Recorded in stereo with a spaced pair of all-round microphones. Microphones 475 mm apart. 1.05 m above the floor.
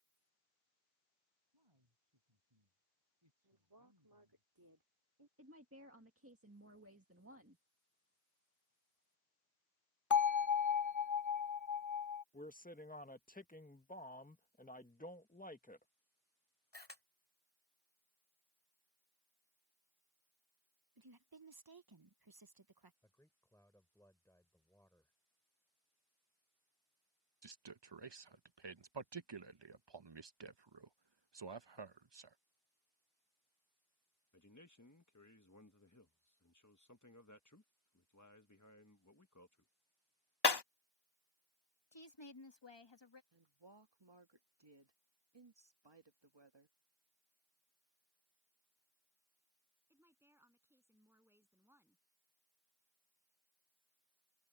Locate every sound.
1.5 s a man speaking: 65° right (ahead or behind)
3.4 s a woman speaking: 45° right (ahead or behind)
5.4 s a woman speaking: 30° right (ahead or behind)
10.1 s a bell: 40° left (ahead or behind)
12.3 s a man speaking: 15° left (ahead or behind)
16.7 s a camera shutter: 60° left (ahead or behind)
21.0 s a woman speaking: 50° right (ahead or behind)
23.0 s a man speaking: 5° left (ahead or behind)
27.4 s a man speaking: 60° right (ahead or behind)
34.3 s a man speaking: 35° left (ahead or behind)
40.4 s breaking glass: 60° left (ahead or behind)
41.9 s a woman speaking: 65° left (ahead or behind)
43.3 s a woman speaking: 60° right (ahead or behind)
49.9 s a woman speaking: 5° right (ahead or behind)